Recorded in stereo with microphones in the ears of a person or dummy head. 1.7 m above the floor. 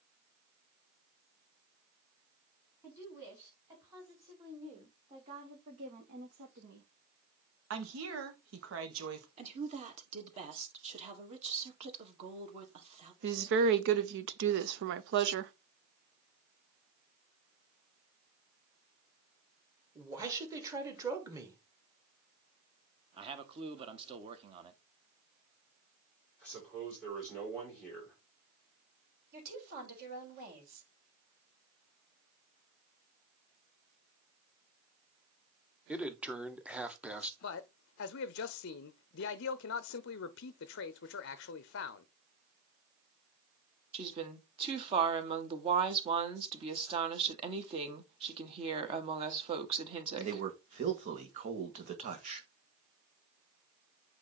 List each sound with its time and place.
2.8 s a woman speaking: 10° right (ahead or behind), 3.5 m; by 6.9 s 65° right (ahead or behind), 1.4 m
7.7 s a woman speaking: 80° right, 1.4 m
9.4 s a woman speaking: 40° right (ahead or behind), 1.8 m
13.2 s a woman speaking: 65° right (ahead or behind), 0.7 m
19.9 s a man speaking: 20° right (ahead or behind), 1.7 m
23.2 s a man speaking: 35° right (ahead or behind), 1.2 m
26.4 s a man speaking: 5° left (ahead or behind), 4.5 m
29.3 s a woman speaking: 55° right (ahead or behind), 3 m
35.9 s a man speaking: 5° right (ahead or behind), 0.7 m
37.4 s a man speaking: 70° left (ahead or behind), 0.6 m
43.9 s a woman speaking: 30° right (ahead or behind), 0.9 m
50.2 s a man speaking: 40° right (ahead or behind), 1.5 m